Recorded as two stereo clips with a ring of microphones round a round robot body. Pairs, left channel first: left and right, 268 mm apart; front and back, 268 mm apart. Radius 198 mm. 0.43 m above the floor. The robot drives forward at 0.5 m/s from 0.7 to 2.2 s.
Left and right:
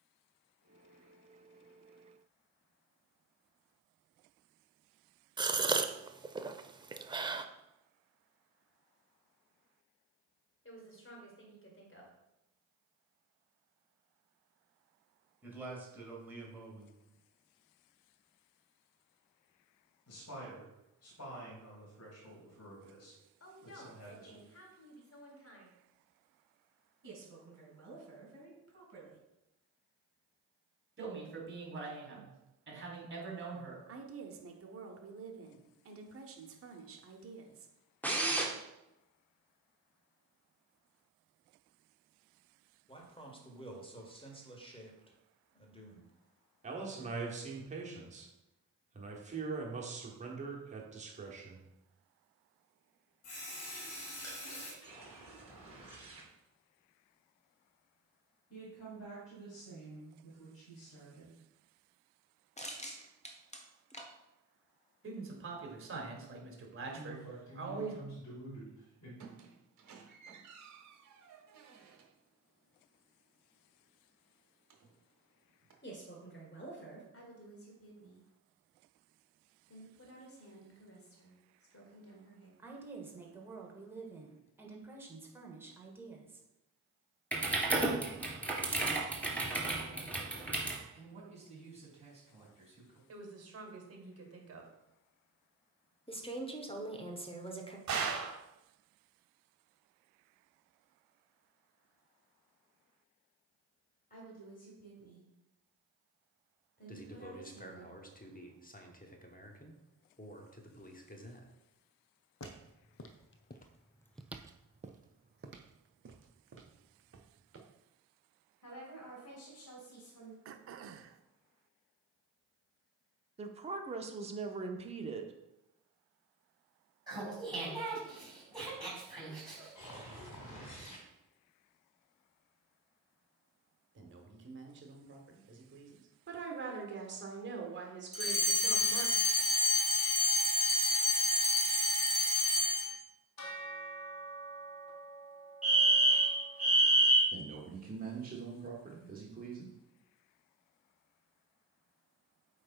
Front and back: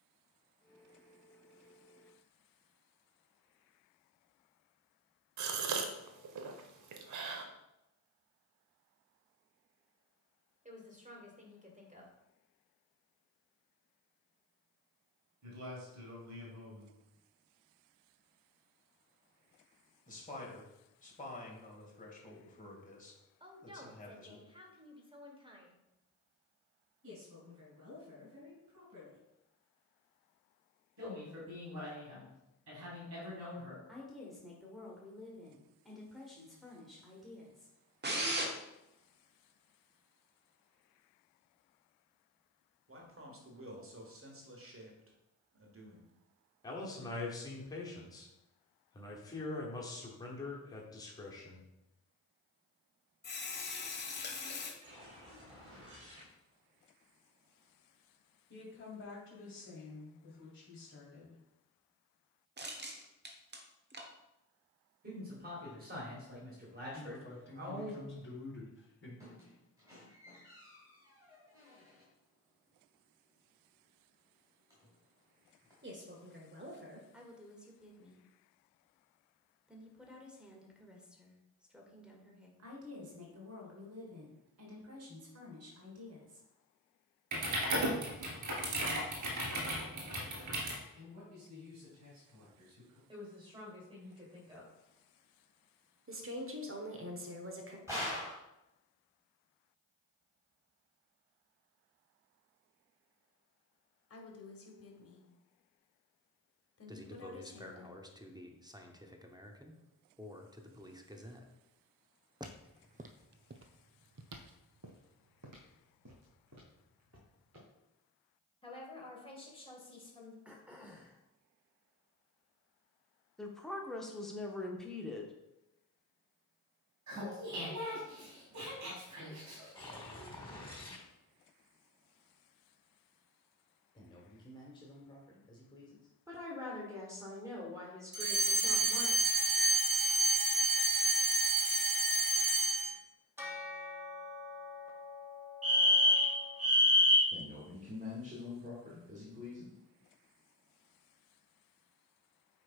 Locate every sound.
5.4 s a gasp: 165° right, 0.7 m
10.7 s a woman speaking: 120° left, 2 m
15.4 s a man speaking: 175° right, 2.5 m
20.1 s a man speaking: 60° left, 2.5 m
23.4 s a woman speaking: 110° left, 1.8 m
27.0 s a woman speaking: 130° right, 4 m
31.0 s a man speaking: 135° right, 3 m
33.9 s a woman speaking: 90° right, 1.1 m
38.0 s a drill: 170° left, 1.4 m
42.9 s a man speaking: 155° left, 1.9 m
46.6 s a man speaking: 60° right, 1.3 m
53.2 s a running tap: 50° left, 1.6 m
54.8 s a whoosh: 160° right, 4 m
58.5 s a woman speaking: 45° left, 2.5 m
62.6 s crushing: 145° left, 1.2 m
65.0 s a man speaking: 125° right, 2 m
66.9 s a man speaking: 45° left, 3 m
69.2 s a squeak: 100° right, 1.3 m
75.8 s a woman speaking: 135° left, 1.5 m
77.1 s a woman speaking: 95° left, 1.9 m
82.6 s a woman speaking: 170° right, 2.0 m
87.3 s typing on a keyboard: 175° left, 2 m
90.9 s a man speaking: 155° right, 3.5 m
93.1 s a woman speaking: 110° right, 1.8 m
96.1 s a woman speaking: 155° left, 1.2 m
97.9 s a gunshot: 100° right, 1.4 m
104.1 s a woman speaking: 30° left, 1.9 m
106.9 s a man speaking: 115° left, 1.1 m
112.4 s footsteps: 105° left, 1.1 m; by 117.7 s 125° right, 2.5 m
118.6 s a woman speaking: 70° left, 2.5 m
120.5 s throat clearing: 95° right, 0.6 m
123.4 s a woman speaking: 85° right, 0.7 m
127.1 s laughter: 165° right, 3.5 m
129.8 s a whoosh: 70° left, 3.5 m
133.9 s a man speaking: 70° right, 1.2 m
136.3 s a woman speaking: 105° right, 1.7 m
138.1 s a fire alarm: 155° left, 2.5 m
143.4 s a bell: 100° left, 1.7 m
145.6 s a fire alarm: 175° right, 3.5 m
147.3 s a man speaking: 130° right, 1.3 m